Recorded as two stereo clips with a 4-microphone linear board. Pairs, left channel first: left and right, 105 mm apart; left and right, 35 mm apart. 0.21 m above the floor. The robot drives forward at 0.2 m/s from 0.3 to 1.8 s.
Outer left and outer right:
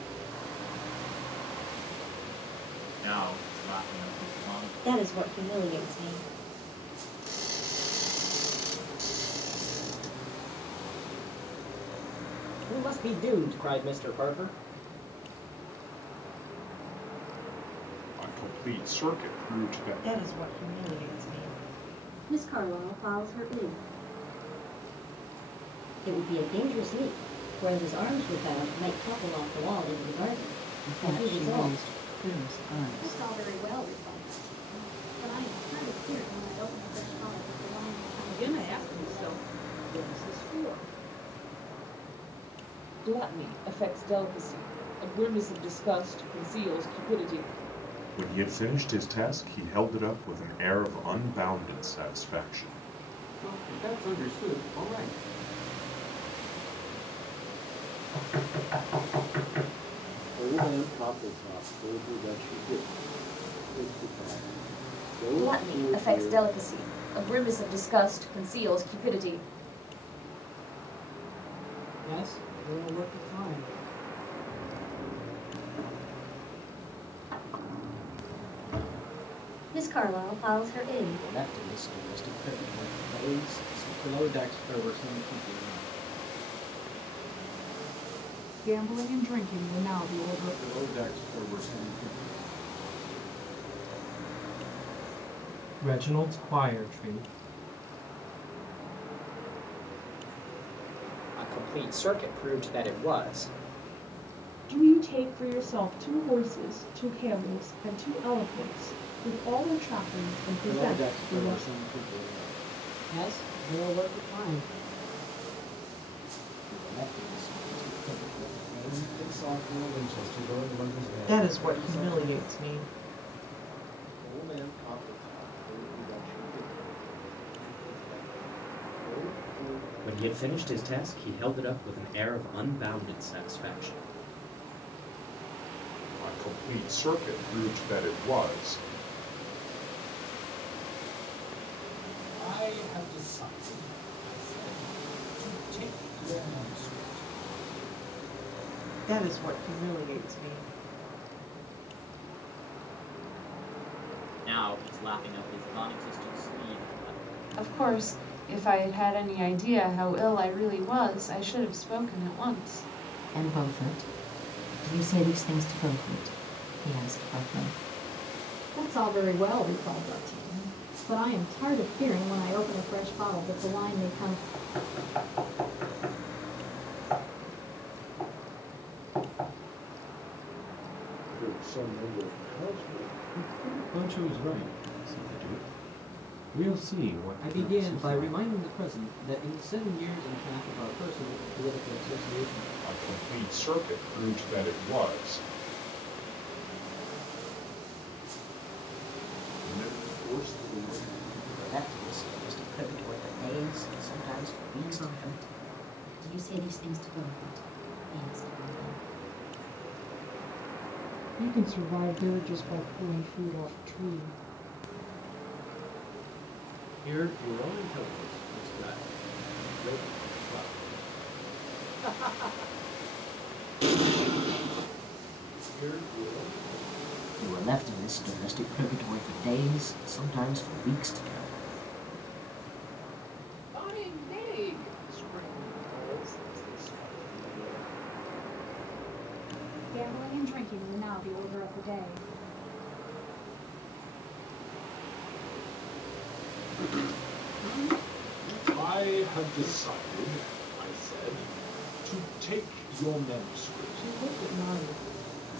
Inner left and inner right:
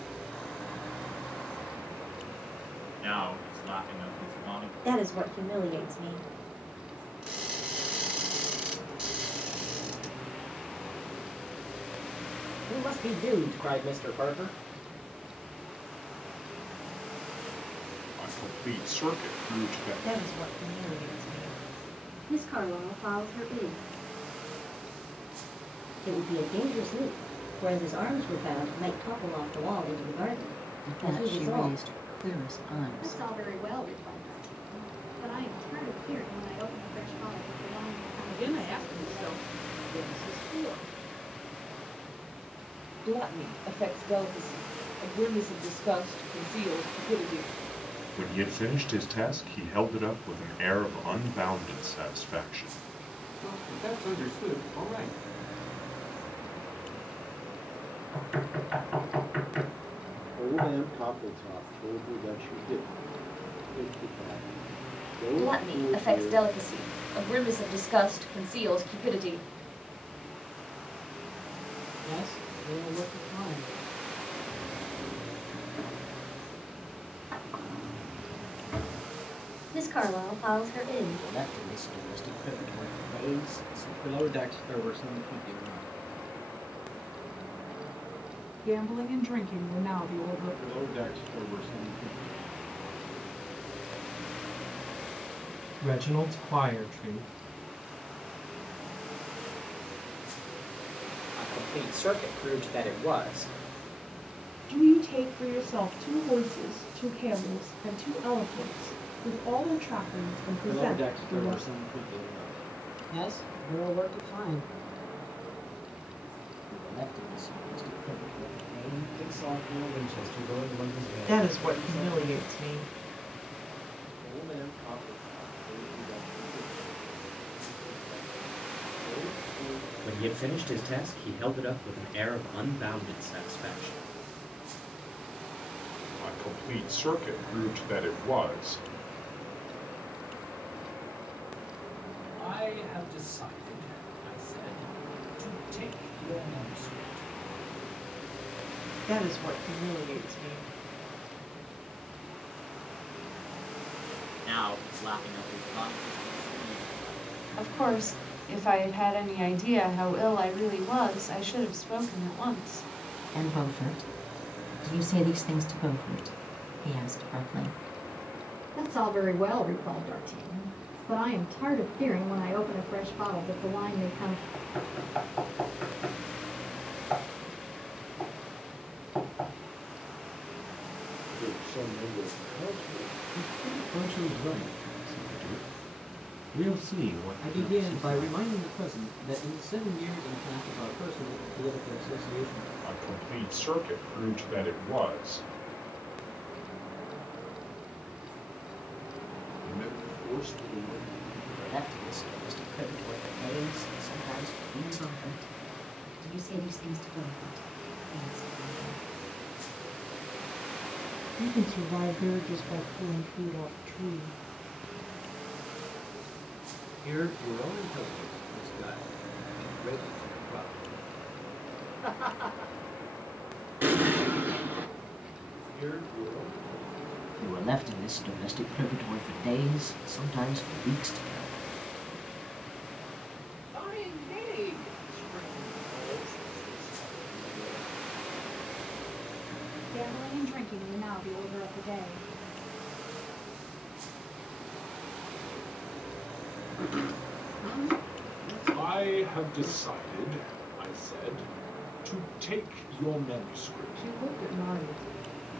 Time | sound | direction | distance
3.0 | a man speaking | 35° right (ahead or behind) | 2.5 m
4.8 | a woman speaking | 70° right (ahead or behind) | 2.5 m
7.2 | crushing | 25° right (ahead or behind) | 1.6 m
12.7 | a man speaking | 60° right (ahead or behind) | 3 m
18.2 | a man speaking | 20° right (ahead or behind) | 1.2 m
20.0 | a woman speaking | 70° right (ahead or behind) | 3.5 m
22.3 | a woman speaking | 45° right (ahead or behind) | 2 m
26.1 | a woman speaking | 55° right (ahead or behind) | 3.5 m
30.9 | a woman speaking | 15° left (ahead or behind) | 0.9 m
33.0 | a woman speaking | 45° right (ahead or behind) | 3 m
38.3 | a woman speaking | 55° right (ahead or behind) | 2 m
43.0 | a woman speaking | 35° right (ahead or behind) | 4 m
48.2 | a man speaking | 30° right (ahead or behind) | 1.1 m
53.4 | a man speaking | 15° right (ahead or behind) | 1.4 m
58.1 | knocking | 25° right (ahead or behind) | 2.5 m
60.4 | a man speaking | 50° right (ahead or behind) | 3.5 m
65.4 | a woman speaking | 30° right (ahead or behind) | 1.3 m
72.0 | a man speaking | 25° right (ahead or behind) | 1.9 m
74.5 | a drawer | 40° right (ahead or behind) | 1.3 m
79.7 | a woman speaking | centre (ahead or behind) | 1.4 m
81.1 | a man speaking | 10° left (ahead or behind) | 0.9 m
84.0 | a man speaking | 30° right (ahead or behind) | 1.4 m
88.7 | a woman speaking | 25° right (ahead or behind) | 1.4 m
90.6 | a man speaking | 15° right (ahead or behind) | 1.0 m
95.8 | a man speaking | 10° right (ahead or behind) | 1.0 m
101.4 | a man speaking | 30° right (ahead or behind) | 1.8 m
104.7 | a woman speaking | 30° right (ahead or behind) | 2.5 m
110.7 | a man speaking | 50° right (ahead or behind) | 1.5 m
113.1 | a man speaking | 25° left (ahead or behind) | 1.2 m
116.7 | a man speaking | 20° right (ahead or behind) | 1.8 m
119.2 | a man speaking | 55° right (ahead or behind) | 3 m
121.3 | a woman speaking | 50° right (ahead or behind) | 1.6 m
124.2 | a man speaking | 50° right (ahead or behind) | 3.5 m
130.0 | a man speaking | 40° right (ahead or behind) | 3.5 m
136.2 | a man speaking | 35° right (ahead or behind) | 1.6 m
142.4 | a man speaking | 70° right (ahead or behind) | 3 m
149.1 | a woman speaking | 30° right (ahead or behind) | 1.6 m
154.4 | a man speaking | 55° right (ahead or behind) | 2.5 m
157.6 | a woman speaking | 5° left (ahead or behind) | 1.3 m
163.3 | a woman speaking | 30° right (ahead or behind) | 1.4 m
168.8 | a woman speaking | 35° right (ahead or behind) | 2 m
174.5 | knocking | 15° right (ahead or behind) | 0.9 m
181.3 | a man speaking | 35° right (ahead or behind) | 3 m
183.9 | a man speaking | 45° right (ahead or behind) | 4 m
187.4 | a man speaking | 20° right (ahead or behind) | 1.3 m
192.8 | a man speaking | 50° right (ahead or behind) | 3 m
199.6 | a man speaking | 15° left (ahead or behind) | 1.4 m
201.5 | a man speaking | 10° right (ahead or behind) | 1.4 m
204.8 | a woman speaking | 25° right (ahead or behind) | 2 m
211.4 | a woman speaking | 45° right (ahead or behind) | 3 m
217.0 | a man speaking | 40° right (ahead or behind) | 2 m
222.0 | laughter | 55° right (ahead or behind) | 3 m
223.8 | an explosion | 70° right (ahead or behind) | 0.6 m
225.7 | a man speaking | 55° right (ahead or behind) | 2.5 m
227.4 | a man speaking | 25° right (ahead or behind) | 1.9 m
233.7 | a woman speaking | 65° right (ahead or behind) | 3.5 m
239.9 | a woman speaking | 35° right (ahead or behind) | 1.9 m
246.8 | chopping | 50° right (ahead or behind) | 1.9 m
248.7 | a man speaking | 50° right (ahead or behind) | 2.5 m
253.9 | a woman speaking | 50° right (ahead or behind) | 2 m